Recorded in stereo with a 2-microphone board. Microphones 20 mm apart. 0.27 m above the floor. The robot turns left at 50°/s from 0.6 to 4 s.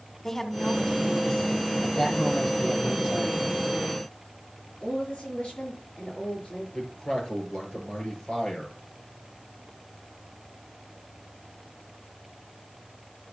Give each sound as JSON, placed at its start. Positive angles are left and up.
{"t": 0.2, "sound": "a woman speaking", "azimuth_deg": 165, "distance_m": 1.8}
{"t": 1.8, "sound": "a man speaking", "azimuth_deg": 180, "distance_m": 6.0}
{"t": 4.8, "sound": "a woman speaking", "side_deg": 75, "distance_m": 6.5}
{"t": 6.7, "sound": "a man speaking", "side_deg": 65, "distance_m": 5.5}